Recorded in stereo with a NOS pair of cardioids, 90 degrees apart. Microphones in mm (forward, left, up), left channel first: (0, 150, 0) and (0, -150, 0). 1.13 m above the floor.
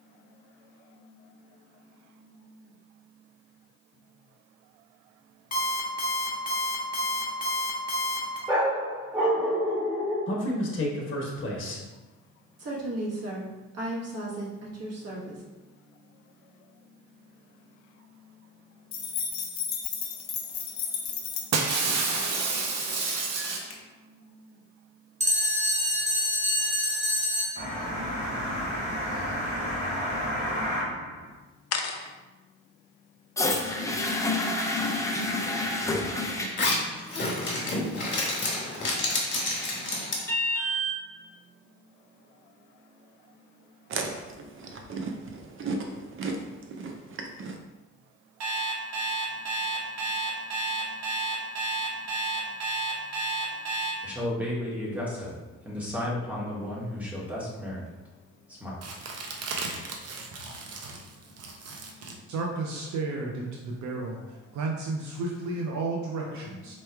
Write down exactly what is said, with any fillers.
Humphrey must take the first place. Certainly, sir. I am Sazin at your service. I shall obey Lady Augusta and decide upon the one who shall best merit it. Smile. Zarka stared into the barrel, glancing swiftly in all directions.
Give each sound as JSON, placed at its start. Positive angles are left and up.
{"t": 5.5, "sound": "an alarm clock", "azimuth_deg": 30, "distance_m": 1.2}
{"t": 8.5, "sound": "a dog barking", "azimuth_deg": -5, "distance_m": 1.6}
{"t": 10.3, "sound": "a man speaking", "azimuth_deg": 40, "distance_m": 1.2}
{"t": 12.6, "sound": "a woman speaking", "azimuth_deg": -55, "distance_m": 1.3}
{"t": 18.9, "sound": "keys jangling", "azimuth_deg": 65, "distance_m": 0.8}
{"t": 21.5, "sound": "breaking glass", "azimuth_deg": -65, "distance_m": 0.8}
{"t": 23.7, "sound": "a finger snap", "azimuth_deg": 50, "distance_m": 0.7}
{"t": 25.2, "sound": "a bell", "azimuth_deg": -25, "distance_m": 0.7}
{"t": 27.6, "sound": "a bird", "azimuth_deg": -30, "distance_m": 1.7}
{"t": 31.7, "sound": "a camera shutter", "azimuth_deg": 55, "distance_m": 0.6}
{"t": 33.4, "sound": "a toilet flushing", "azimuth_deg": 10, "distance_m": 0.6}
{"t": 36.6, "sound": "a zipper", "azimuth_deg": 40, "distance_m": 1.4}
{"t": 40.3, "sound": "an alarm", "azimuth_deg": 10, "distance_m": 1.9}
{"t": 43.9, "sound": "chewing", "azimuth_deg": -45, "distance_m": 0.5}
{"t": 48.4, "sound": "an alarm clock", "azimuth_deg": -65, "distance_m": 0.9}
{"t": 54.0, "sound": "a man speaking", "azimuth_deg": -5, "distance_m": 1.6}
{"t": 58.8, "sound": "a crack", "azimuth_deg": -60, "distance_m": 0.6}
{"t": 62.3, "sound": "a man speaking", "azimuth_deg": -70, "distance_m": 0.6}